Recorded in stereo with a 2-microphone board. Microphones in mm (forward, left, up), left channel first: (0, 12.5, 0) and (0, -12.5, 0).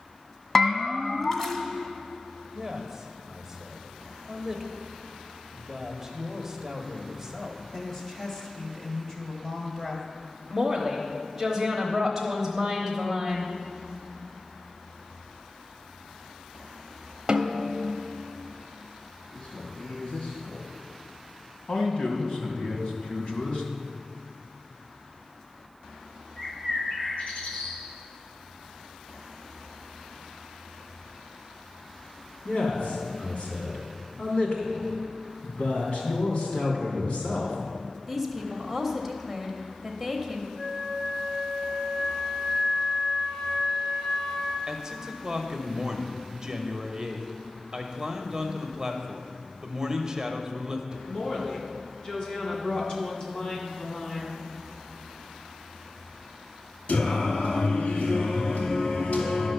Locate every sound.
0.6 s a bell: 15° left (ahead or behind), 1.3 m
2.5 s a man speaking: 20° right (ahead or behind), 1.0 m
7.7 s a woman speaking: 20° left (ahead or behind), 1.8 m
10.5 s a woman speaking: centre (ahead or behind), 1.0 m
17.3 s a snare drum: 30° right (ahead or behind), 1.1 m
19.3 s a man speaking: 50° left (ahead or behind), 1.9 m
21.7 s a man speaking: 55° left (ahead or behind), 2 m
26.4 s a bird: 70° left (ahead or behind), 3 m
32.5 s a man speaking: 60° left (ahead or behind), 3 m
38.1 s a woman speaking: 5° right (ahead or behind), 1.2 m
40.6 s a flute: 25° left (ahead or behind), 1.0 m
44.7 s a man speaking: 25° right (ahead or behind), 0.9 m
51.1 s a woman speaking: 40° left (ahead or behind), 2.5 m
56.9 s singing: 75° left (ahead or behind), 2.5 m